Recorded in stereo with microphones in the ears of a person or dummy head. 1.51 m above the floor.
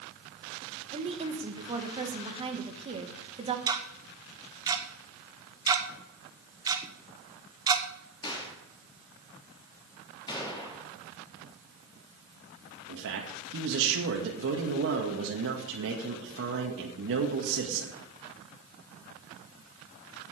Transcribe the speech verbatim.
In the instant before the person behind it appeared, the doctor... In fact, he was assured that voting alone was enough to make him a fine and noble citizen.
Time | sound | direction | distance
0.9 | a woman speaking | 25° right (ahead or behind) | 1.5 m
3.7 | ticking | 15° right (ahead or behind) | 1.0 m
8.2 | a gunshot | 25° left (ahead or behind) | 3 m
12.9 | a man speaking | 70° right (ahead or behind) | 1.7 m